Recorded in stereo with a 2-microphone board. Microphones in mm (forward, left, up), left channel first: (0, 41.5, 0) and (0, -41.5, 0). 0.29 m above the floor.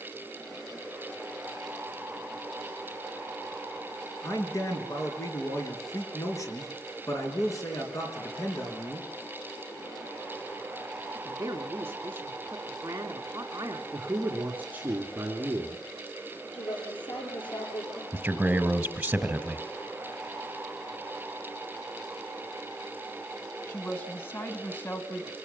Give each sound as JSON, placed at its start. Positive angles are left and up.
{"t": 4.2, "sound": "a man speaking", "side_deg": 40, "distance_m": 4.0}
{"t": 11.1, "sound": "a woman speaking", "side_deg": -30, "distance_m": 1.9}
{"t": 13.9, "sound": "a man speaking", "side_deg": -20, "distance_m": 3.0}
{"t": 16.5, "sound": "a woman speaking", "side_deg": 75, "distance_m": 7.0}
{"t": 18.1, "sound": "a man speaking", "side_deg": -15, "distance_m": 1.2}
{"t": 23.7, "sound": "a woman speaking", "side_deg": 25, "distance_m": 1.8}